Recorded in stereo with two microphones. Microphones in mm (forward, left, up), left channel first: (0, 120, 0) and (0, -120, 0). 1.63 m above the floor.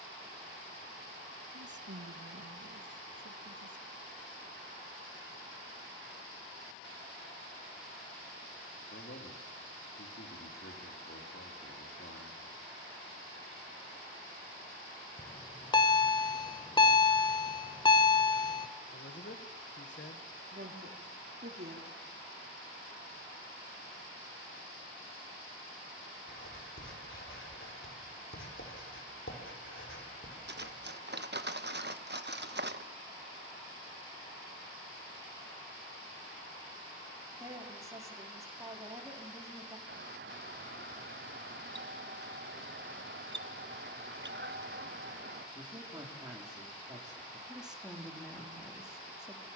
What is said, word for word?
However, this usually triggers the appropriate reply. Elizabeth, he said. No, thank you. Care of necessity must apply whenever envision a buffer. You think my fancy, but a pretty standard man, Paris, said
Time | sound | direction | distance
1.5 | a woman speaking | 75° right (ahead or behind) | 1.9 m
8.9 | a man speaking | 60° left (ahead or behind) | 3.5 m
15.2 | a bell | 20° left (ahead or behind) | 1.5 m
18.9 | a man speaking | 50° left (ahead or behind) | 1.8 m
20.5 | a woman speaking | 40° right (ahead or behind) | 3.5 m
26.3 | writing | 55° left (ahead or behind) | 5 m
30.5 | cutlery clinking | 45° right (ahead or behind) | 1.0 m
37.4 | a woman speaking | 15° right (ahead or behind) | 4.5 m
39.9 | a doorbell | 50° right (ahead or behind) | 0.9 m
45.5 | a woman speaking | 15° right (ahead or behind) | 3.5 m
47.5 | a woman speaking | 5° right (ahead or behind) | 3.5 m